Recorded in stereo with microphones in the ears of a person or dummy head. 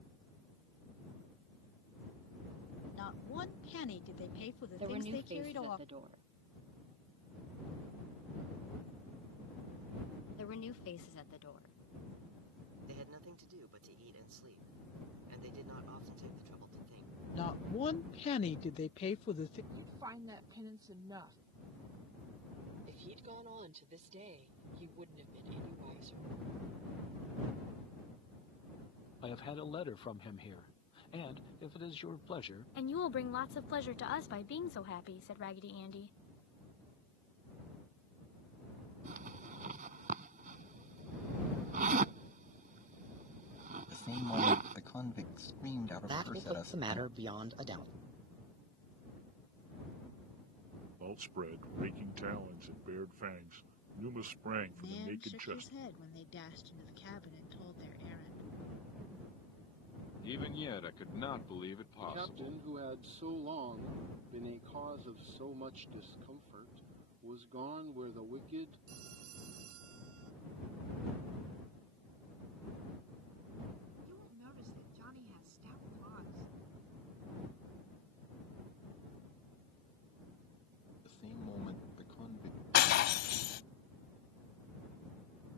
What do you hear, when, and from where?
2.9 s a woman speaking: 75° left (ahead or behind)
4.8 s a woman speaking: 30° right (ahead or behind)
10.4 s a woman speaking: 85° left
12.9 s a man speaking: 85° right
17.3 s a woman speaking: 35° left (ahead or behind)
19.7 s a woman speaking: 20° right (ahead or behind)
22.9 s a woman speaking: 40° right (ahead or behind)
29.2 s a man speaking: 30° left (ahead or behind)
32.8 s a woman speaking: 65° left (ahead or behind)
39.0 s a zipper: 45° right (ahead or behind)
43.9 s a man speaking: 15° left (ahead or behind)
46.1 s a man speaking: 25° right (ahead or behind)
51.0 s a man speaking: 45° right (ahead or behind)
54.7 s a woman speaking: 65° left (ahead or behind)
60.2 s a man speaking: 25° left (ahead or behind)
62.0 s a man speaking: 35° right (ahead or behind)
68.9 s a phone ringing: 85° right
74.1 s a woman speaking: 85° right
81.0 s a man speaking: 35° left (ahead or behind)
82.7 s breaking glass: 55° left (ahead or behind)